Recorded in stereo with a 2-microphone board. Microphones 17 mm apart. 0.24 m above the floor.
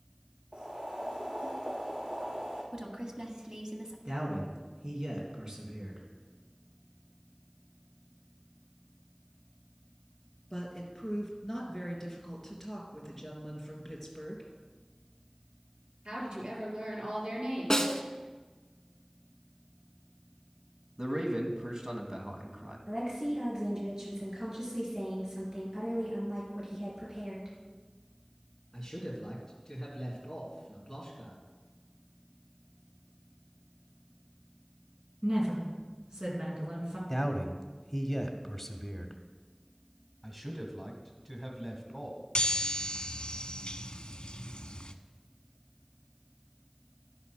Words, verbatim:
Put on crisp lettuce leaves in the... Doubting, he yet persevered. But it proved not very difficult to talk with a gentleman from Pittsburgh. How did you ever learn all their names? The raven perched on a bough and cried. Alexei Alexandrovich was unconsciously saying something utterly unlike what he had prepared. I should have liked to have left off Laploshka. Never, said Magdalene. Doubting, he yet persevered. I should have liked to have left off.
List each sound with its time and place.
0.5 s boiling: 60° right (ahead or behind), 4 m
2.7 s a woman speaking: 45° right (ahead or behind), 1.8 m
4.0 s a man speaking: 35° right (ahead or behind), 3 m
10.5 s a woman speaking: 15° left (ahead or behind), 3 m
16.1 s a woman speaking: 75° right (ahead or behind), 4.5 m
17.7 s a snare drum: 35° left (ahead or behind), 0.9 m
21.0 s a man speaking: 40° right (ahead or behind), 1.7 m
22.9 s a woman speaking: 30° right (ahead or behind), 4 m
28.7 s a man speaking: 20° left (ahead or behind), 2.5 m
35.2 s a woman speaking: 45° right (ahead or behind), 3.5 m
37.1 s a man speaking: 10° left (ahead or behind), 0.9 m
40.2 s a man speaking: 10° right (ahead or behind), 1.7 m
42.4 s a chime: 70° left (ahead or behind), 0.5 m